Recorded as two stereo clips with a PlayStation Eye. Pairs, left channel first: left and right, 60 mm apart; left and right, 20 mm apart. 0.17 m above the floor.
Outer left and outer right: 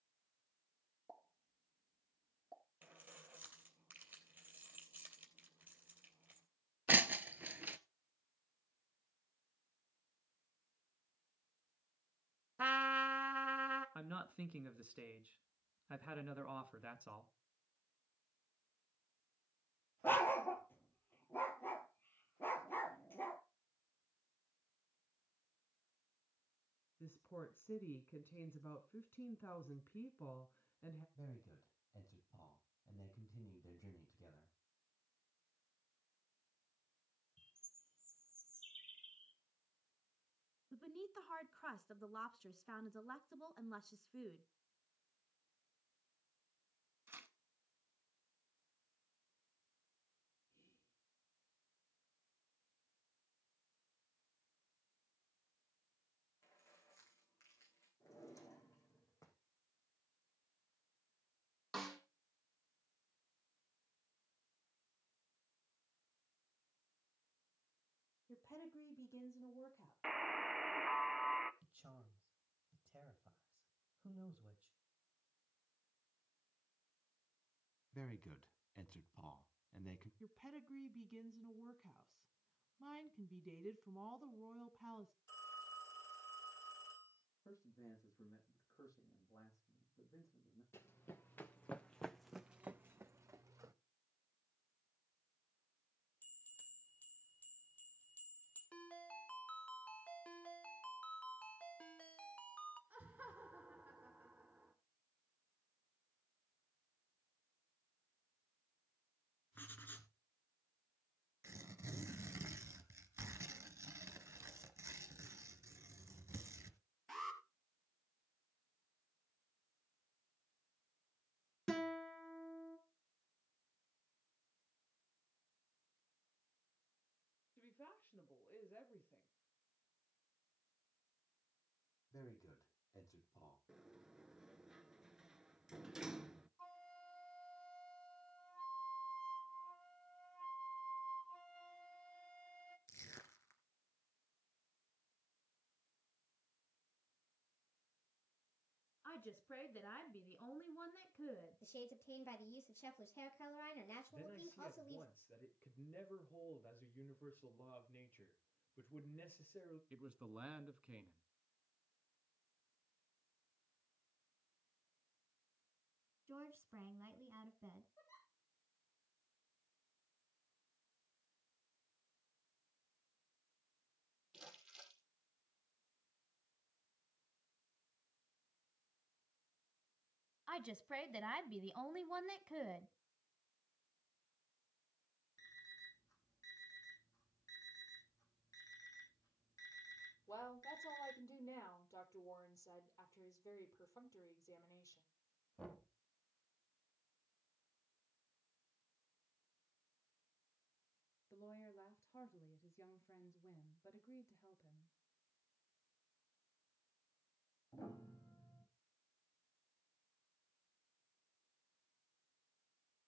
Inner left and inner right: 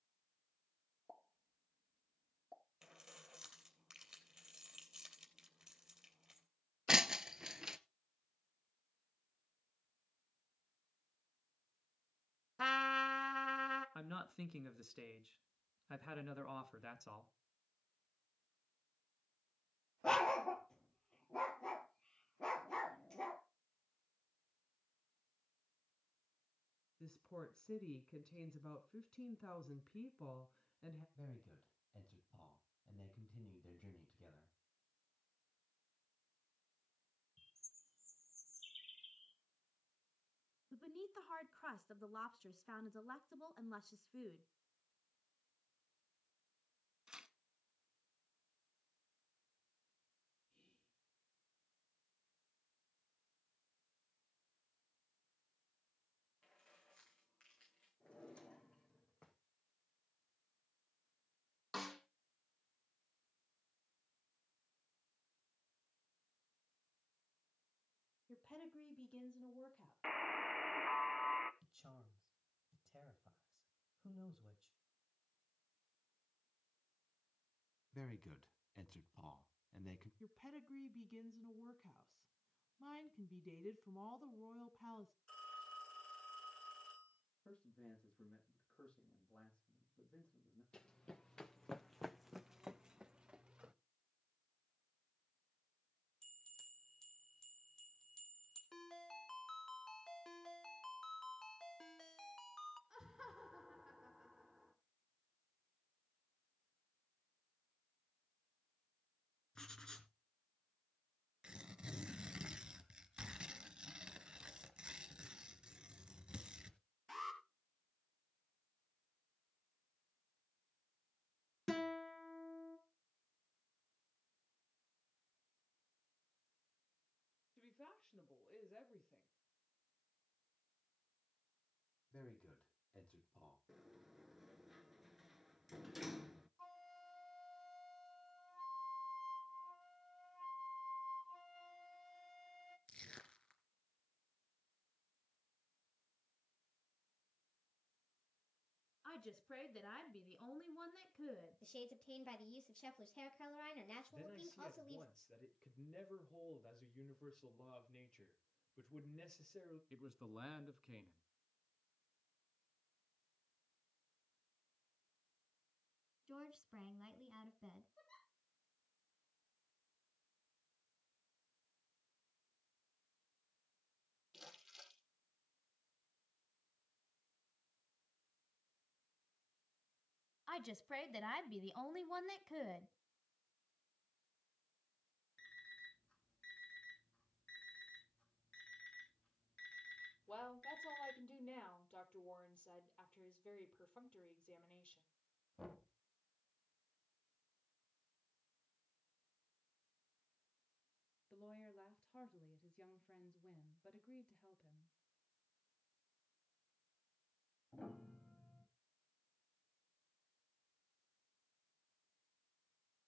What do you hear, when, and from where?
1.1 s a pop: centre (ahead or behind), 1.6 m
2.8 s keys jangling: 30° right (ahead or behind), 3 m
6.9 s breaking glass: 35° right (ahead or behind), 0.7 m
12.6 s a trumpet: 30° right (ahead or behind), 1.1 m
13.9 s a man speaking: 25° right (ahead or behind), 1.5 m
20.0 s a dog barking: 35° left (ahead or behind), 1.5 m
27.0 s a woman speaking: 40° left (ahead or behind), 1.6 m
31.1 s a man speaking: 75° left (ahead or behind), 5 m
37.4 s a bird: 15° left (ahead or behind), 2.5 m
40.7 s a woman speaking: 5° left (ahead or behind), 1.6 m
47.1 s tearing paper: 40° right (ahead or behind), 1.0 m
50.5 s whispering: 65° left (ahead or behind), 2.5 m
56.4 s keys jangling: 55° left (ahead or behind), 9.5 m
58.0 s a drawer: 65° left (ahead or behind), 4 m
61.7 s a snare drum: 5° left (ahead or behind), 5.5 m
68.3 s a woman speaking: 60° left (ahead or behind), 4.5 m
70.0 s a buzzer: centre (ahead or behind), 0.7 m
71.6 s a man speaking: 25° right (ahead or behind), 4.5 m
77.9 s a man speaking: 20° left (ahead or behind), 1.0 m
80.2 s a woman speaking: 5° right (ahead or behind), 1.3 m
85.3 s a phone ringing: 55° left (ahead or behind), 9 m
87.5 s a man speaking: 70° left (ahead or behind), 8.5 m
90.7 s running footsteps: 50° left (ahead or behind), 1.5 m; by 93.7 s 65° right (ahead or behind), 1.3 m
96.2 s a bell: 30° left (ahead or behind), 3 m
98.7 s a ringtone: 20° left (ahead or behind), 1.2 m
102.9 s laughter: 30° right (ahead or behind), 2 m
109.5 s writing: 35° left (ahead or behind), 2.5 m
111.4 s tearing paper: 50° right (ahead or behind), 1.8 m
117.1 s an alarm: centre (ahead or behind), 4 m
121.7 s a guitar: 10° left (ahead or behind), 2.5 m
127.6 s a woman speaking: 35° left (ahead or behind), 3.5 m
132.1 s a man speaking: 80° left, 6.5 m
133.7 s a sliding door: 10° right (ahead or behind), 0.6 m
136.6 s a flute: 20° left (ahead or behind), 1.1 m
142.9 s crushing: 55° left (ahead or behind), 2 m
149.0 s a woman speaking: 35° left (ahead or behind), 2 m
151.6 s a woman speaking: 45° left (ahead or behind), 3.5 m
154.1 s a man speaking: 30° left (ahead or behind), 4.5 m
159.9 s a man speaking: 20° right (ahead or behind), 1.3 m
166.3 s a woman speaking: 45° right (ahead or behind), 2 m
168.0 s a giggle: 50° left (ahead or behind), 5.5 m
174.3 s crumpling: 10° right (ahead or behind), 5.5 m
180.5 s a woman speaking: 20° right (ahead or behind), 1.0 m
185.4 s an alarm clock: 75° left (ahead or behind), 4.5 m
190.3 s a woman speaking: 75° left (ahead or behind), 4 m
195.6 s knocking: 20° left (ahead or behind), 3.5 m
201.3 s a woman speaking: 60° left (ahead or behind), 3 m
207.7 s a piano: 90° left, 7.5 m